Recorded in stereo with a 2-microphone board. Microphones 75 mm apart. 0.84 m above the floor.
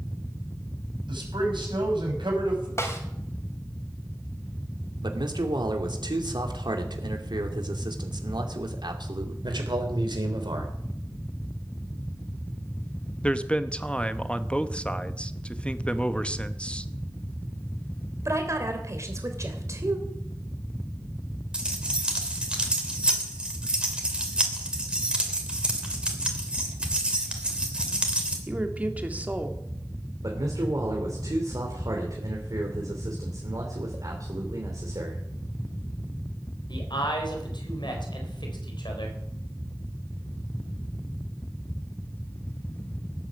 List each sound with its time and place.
1.1 s a man speaking: 85° right, 6.5 m
2.8 s a snare drum: 35° left (ahead or behind), 3 m
5.0 s a man speaking: 70° right (ahead or behind), 2.5 m
9.4 s a man speaking: 70° right (ahead or behind), 3.5 m
13.2 s a man speaking: 15° left (ahead or behind), 0.9 m
18.2 s a woman speaking: 40° right (ahead or behind), 3 m
21.5 s keys jangling: 15° right (ahead or behind), 2.5 m
28.5 s a woman speaking: 20° right (ahead or behind), 1.9 m
30.2 s a man speaking: 50° right (ahead or behind), 2.5 m
36.7 s a man speaking: 75° left (ahead or behind), 4.5 m